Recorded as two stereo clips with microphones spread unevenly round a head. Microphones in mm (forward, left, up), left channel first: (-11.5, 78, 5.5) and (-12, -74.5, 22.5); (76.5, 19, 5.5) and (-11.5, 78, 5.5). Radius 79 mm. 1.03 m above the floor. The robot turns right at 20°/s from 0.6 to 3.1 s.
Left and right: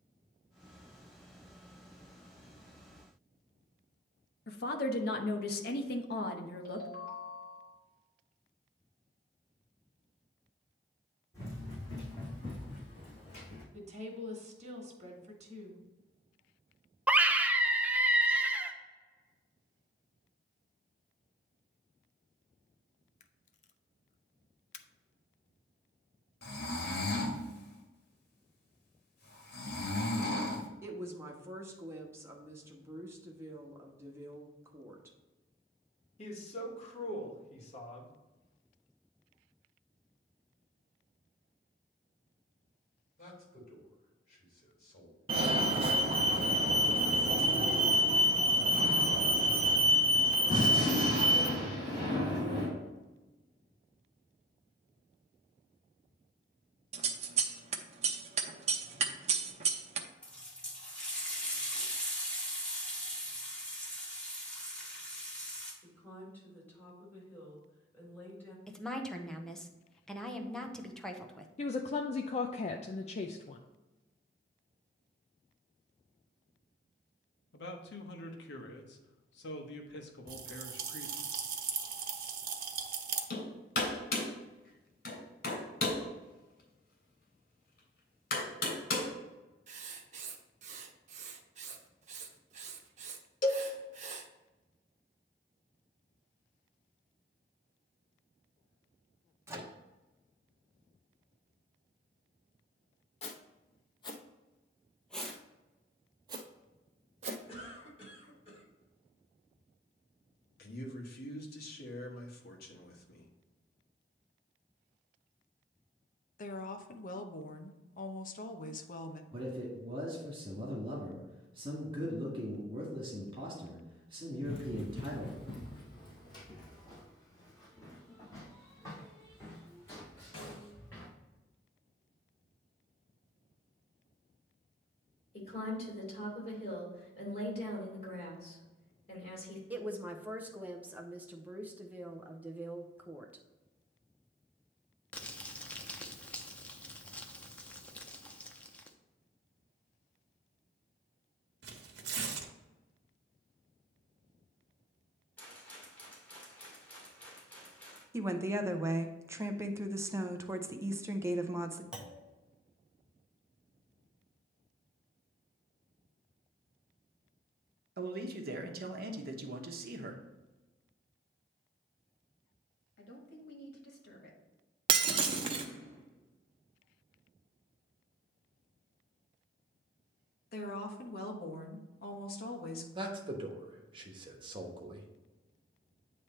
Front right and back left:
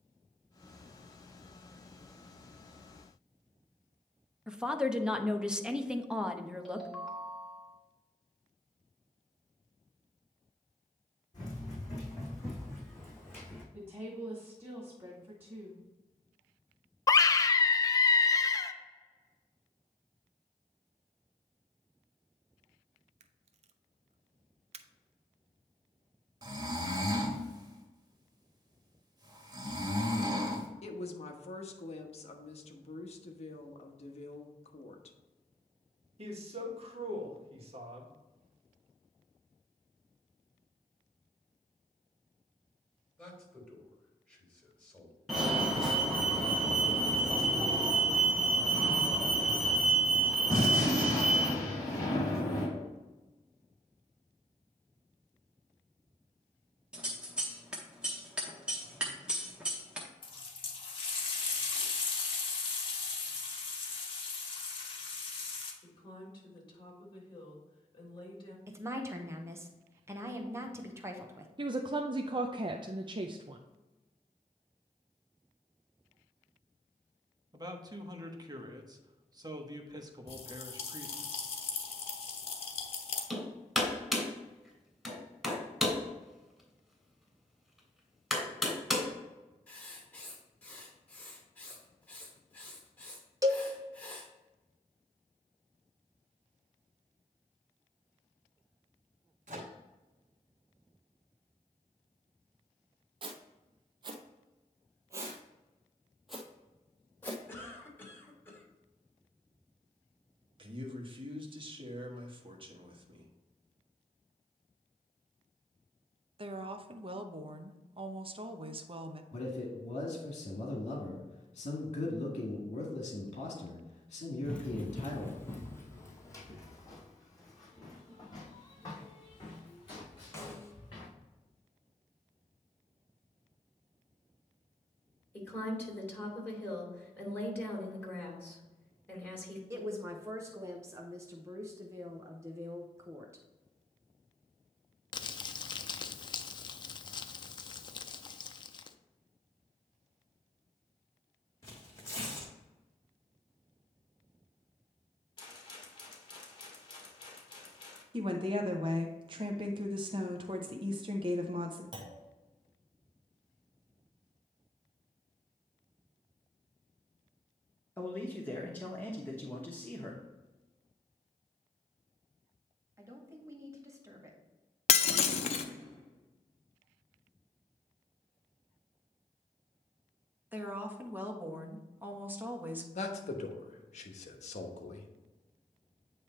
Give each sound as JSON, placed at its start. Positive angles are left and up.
{"t": 4.5, "sound": "a woman speaking", "azimuth_deg": 65, "distance_m": 0.9}
{"t": 6.7, "sound": "a ringtone", "azimuth_deg": 55, "distance_m": 1.9}
{"t": 11.3, "sound": "running footsteps", "azimuth_deg": 15, "distance_m": 3.0}
{"t": 13.7, "sound": "a woman speaking", "azimuth_deg": -140, "distance_m": 1.6}
{"t": 17.1, "sound": "a scream", "azimuth_deg": -5, "distance_m": 0.5}
{"t": 23.2, "sound": "a camera shutter", "azimuth_deg": 130, "distance_m": 0.5}
{"t": 26.4, "sound": "snoring", "azimuth_deg": 95, "distance_m": 1.7}
{"t": 30.8, "sound": "a woman speaking", "azimuth_deg": -15, "distance_m": 1.1}
{"t": 36.2, "sound": "a man speaking", "azimuth_deg": 130, "distance_m": 1.7}
{"t": 43.2, "sound": "a man speaking", "azimuth_deg": 40, "distance_m": 3.5}
{"t": 45.3, "sound": "a fire alarm", "azimuth_deg": -125, "distance_m": 1.4}
{"t": 50.5, "sound": "a gunshot", "azimuth_deg": 25, "distance_m": 3.0}
{"t": 56.9, "sound": "scissors", "azimuth_deg": -130, "distance_m": 0.7}
{"t": 60.2, "sound": "a running tap", "azimuth_deg": 5, "distance_m": 1.6}
{"t": 65.8, "sound": "a woman speaking", "azimuth_deg": 10, "distance_m": 3.5}
{"t": 68.7, "sound": "a woman speaking", "azimuth_deg": 155, "distance_m": 0.8}
{"t": 71.6, "sound": "a woman speaking", "azimuth_deg": 115, "distance_m": 0.5}
{"t": 77.5, "sound": "a man speaking", "azimuth_deg": 95, "distance_m": 1.2}
{"t": 80.3, "sound": "a pop", "azimuth_deg": -75, "distance_m": 0.9}
{"t": 83.3, "sound": "hammering", "azimuth_deg": 55, "distance_m": 3.0}
{"t": 89.7, "sound": "writing", "azimuth_deg": -110, "distance_m": 0.8}
{"t": 93.4, "sound": "a cowbell", "azimuth_deg": 95, "distance_m": 1.4}
{"t": 99.5, "sound": "a microwave", "azimuth_deg": -165, "distance_m": 1.1}
{"t": 103.2, "sound": "footsteps", "azimuth_deg": 130, "distance_m": 1.6}
{"t": 107.5, "sound": "a cough", "azimuth_deg": 35, "distance_m": 3.0}
{"t": 110.6, "sound": "a man speaking", "azimuth_deg": 110, "distance_m": 1.4}
{"t": 116.4, "sound": "a woman speaking", "azimuth_deg": 115, "distance_m": 0.8}
{"t": 119.3, "sound": "a man speaking", "azimuth_deg": -20, "distance_m": 1.8}
{"t": 124.4, "sound": "running footsteps", "azimuth_deg": 45, "distance_m": 1.3}
{"t": 130.3, "sound": "a snare drum", "azimuth_deg": 30, "distance_m": 1.9}
{"t": 135.3, "sound": "a woman speaking", "azimuth_deg": 35, "distance_m": 3.5}
{"t": 139.7, "sound": "a woman speaking", "azimuth_deg": -175, "distance_m": 0.7}
{"t": 145.1, "sound": "crumpling", "azimuth_deg": 5, "distance_m": 0.5}
{"t": 151.6, "sound": "tearing paper", "azimuth_deg": -105, "distance_m": 1.2}
{"t": 155.4, "sound": "a rattle", "azimuth_deg": 5, "distance_m": 2.5}
{"t": 158.1, "sound": "a woman speaking", "azimuth_deg": -165, "distance_m": 0.7}
{"t": 161.9, "sound": "a clunk", "azimuth_deg": 180, "distance_m": 1.1}
{"t": 168.0, "sound": "a man speaking", "azimuth_deg": -110, "distance_m": 1.1}
{"t": 173.0, "sound": "a woman speaking", "azimuth_deg": 85, "distance_m": 1.9}
{"t": 174.9, "sound": "breaking glass", "azimuth_deg": -40, "distance_m": 0.6}
{"t": 180.5, "sound": "a woman speaking", "azimuth_deg": 75, "distance_m": 1.4}
{"t": 182.9, "sound": "a man speaking", "azimuth_deg": -30, "distance_m": 1.2}